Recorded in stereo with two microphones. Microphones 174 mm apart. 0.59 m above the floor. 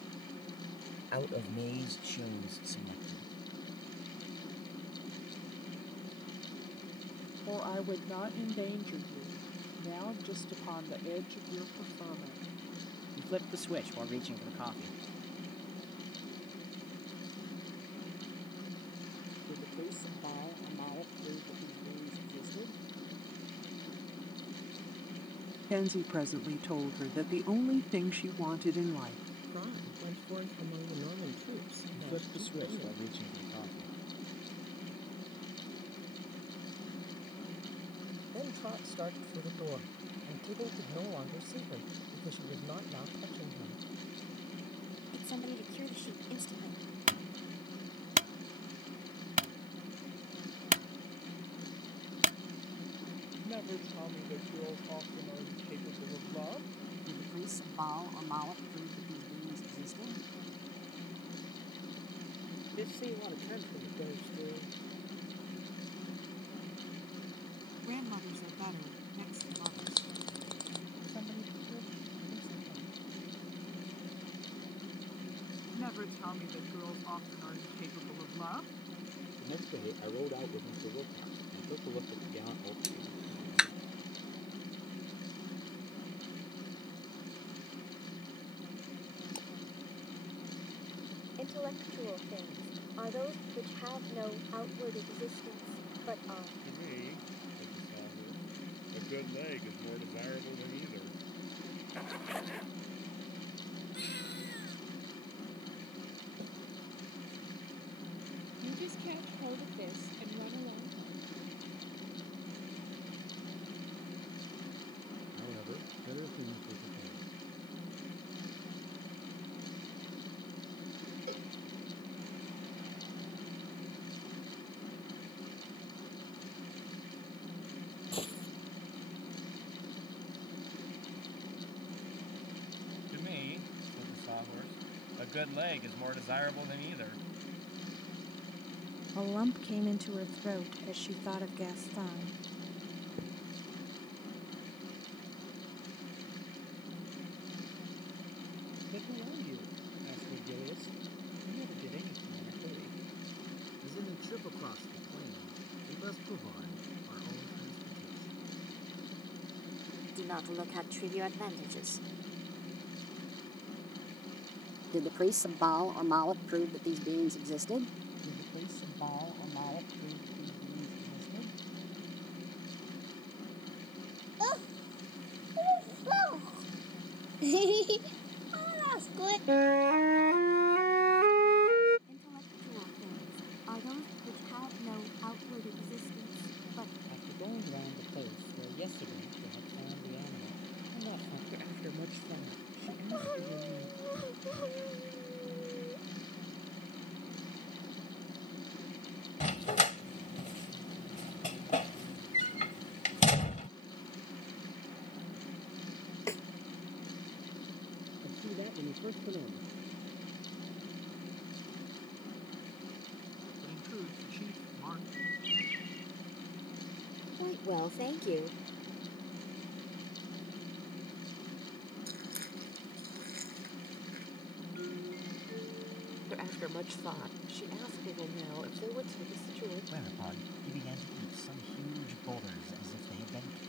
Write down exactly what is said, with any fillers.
Out of maze shows selected. For I would not endanger you, now just upon the edge of your preferment. You flipped the switch while reaching for the coffee. Did the priest imply a model proof that these rules existed? Pansy presently told her that the only thing she wanted in life went forth among the Norman troops. He flipped the switch while reaching for the coffee. Then Trot started for the door, and Tiggle could no longer see her, because she was not now touching him. Get somebody to cure the sheep instantly. Never tell me that girls often are incapable of love. Did the priests Baal or Moloch prove that these beings existed? Did see a lot of tension that goes through. Grandmothers are better next to mothers. Somebody to cure Never tell me that girls often are incapable of love. The next day, I rode out with Mister Wilcox and took a look at the gallant oak tree. Intellectual things are those which have no outward existence, but are. To me, said the Sawhorse, a good leg is more desirable than either. You just catch hold of this and run along. However, better things were prepared. A good leg is more desirable than either. A lump came into her throat as she thought of Gaston. But who are you? asked Regilius. You never did anything in a hurry. As in a trip across the plains, we must provide our own transportation. Do not look at trivial advantages. Did the priests of Baal or Moloch prove that these beings existed? Did the priests of Baal or Moloch prove that these beings existed? Intellectual things are those which have no outward existence, but... After going round the place where yesterday they had found the animal, and after much thought, she asked the woman... When you first put in. But in truth, Chief Martin. Quite well, thank you. After much thought, she asked Biggle now if they would take us to George. Whereupon, he began to eat some huge boulders as if they had been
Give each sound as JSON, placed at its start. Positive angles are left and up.
{"t": 1.1, "sound": "a man speaking", "side_deg": 70}
{"t": 7.5, "sound": "a woman speaking", "side_deg": 25}
{"t": 13.2, "sound": "a man speaking", "side_deg": 0}
{"t": 19.5, "sound": "a woman speaking", "side_deg": 50}
{"t": 25.7, "sound": "a woman speaking", "side_deg": -10}
{"t": 29.5, "sound": "a woman speaking", "side_deg": -35}
{"t": 31.9, "sound": "a man speaking", "side_deg": 30}
{"t": 38.3, "sound": "a woman speaking", "side_deg": -25}
{"t": 45.1, "sound": "a woman speaking", "side_deg": 45}
{"t": 47.1, "sound": "a clunk", "side_deg": -50}
{"t": 53.4, "sound": "a woman speaking", "side_deg": 5}
{"t": 57.1, "sound": "a woman speaking", "side_deg": -20}
{"t": 62.8, "sound": "a man speaking", "side_deg": 55}
{"t": 67.9, "sound": "a woman speaking", "side_deg": -40}
{"t": 69.4, "sound": "a finger snap", "side_deg": 25}
{"t": 70.9, "sound": "a woman speaking", "side_deg": 10}
{"t": 75.8, "sound": "a woman speaking", "side_deg": 10}
{"t": 79.4, "sound": "a man speaking", "side_deg": 45}
{"t": 82.8, "sound": "a pop", "side_deg": -5}
{"t": 89.3, "sound": "a splash", "side_deg": 50}
{"t": 91.4, "sound": "a woman speaking", "side_deg": -5}
{"t": 96.7, "sound": "a man speaking", "side_deg": 70}
{"t": 102.0, "sound": "a zipper", "side_deg": 0}
{"t": 103.9, "sound": "a baby crying", "side_deg": 75}
{"t": 106.4, "sound": "a snare drum", "side_deg": -75}
{"t": 108.6, "sound": "a woman speaking", "side_deg": -70}
{"t": 115.3, "sound": "a man speaking", "side_deg": -30}
{"t": 121.3, "sound": "a cowbell", "side_deg": -55}
{"t": 128.1, "sound": "a gunshot", "side_deg": 30}
{"t": 133.1, "sound": "a man speaking", "side_deg": -75}
{"t": 139.2, "sound": "a woman speaking", "side_deg": 0}
{"t": 143.2, "sound": "a thud", "side_deg": -60}
{"t": 148.9, "sound": "a man speaking", "side_deg": -50}
{"t": 153.8, "sound": "a man speaking", "side_deg": 20}
{"t": 160.2, "sound": "a woman speaking", "side_deg": -15}
{"t": 164.9, "sound": "a woman speaking", "side_deg": -20}
{"t": 168.2, "sound": "a woman speaking", "side_deg": 50}
{"t": 174.4, "sound": "a child speaking", "side_deg": -30}
{"t": 179.5, "sound": "a flute", "side_deg": -65}
{"t": 182.1, "sound": "a woman speaking", "side_deg": 15}
{"t": 187.1, "sound": "a man speaking", "side_deg": 50}
{"t": 191.5, "sound": "a woman speaking", "side_deg": -85}
{"t": 192.9, "sound": "crying", "side_deg": 5}
{"t": 199.4, "sound": "a dog barking", "side_deg": 45}
{"t": 206.3, "sound": "a snare drum", "side_deg": 15}
{"t": 208.2, "sound": "a man speaking", "side_deg": -40}
{"t": 213.6, "sound": "a man speaking", "side_deg": 0}
{"t": 215.1, "sound": "a bird", "side_deg": 10}
{"t": 217.4, "sound": "a woman speaking", "side_deg": 55}
{"t": 222.1, "sound": "chewing", "side_deg": -60}
{"t": 224.8, "sound": "a doorbell", "side_deg": -70}
{"t": 226.3, "sound": "a woman speaking", "side_deg": 0}
{"t": 229.9, "sound": "a man speaking", "side_deg": 5}